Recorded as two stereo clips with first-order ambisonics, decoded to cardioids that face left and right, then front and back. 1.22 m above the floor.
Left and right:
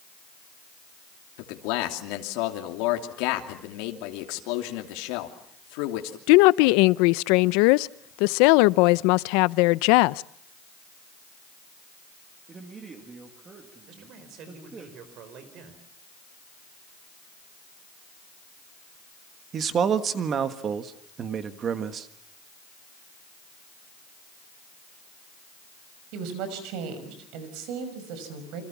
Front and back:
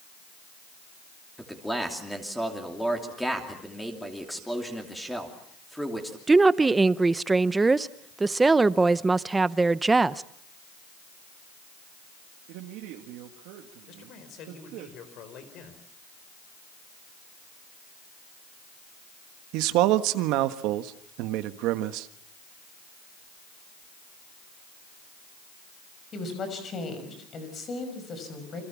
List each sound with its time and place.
1.4 s a man speaking: 90° left, 3 m
6.3 s a woman speaking: 100° left, 0.6 m
12.5 s a man speaking: 160° right, 2.5 m
13.9 s a man speaking: 45° right, 4.5 m
19.5 s a man speaking: 150° right, 1.5 m
26.1 s a woman speaking: 65° right, 6 m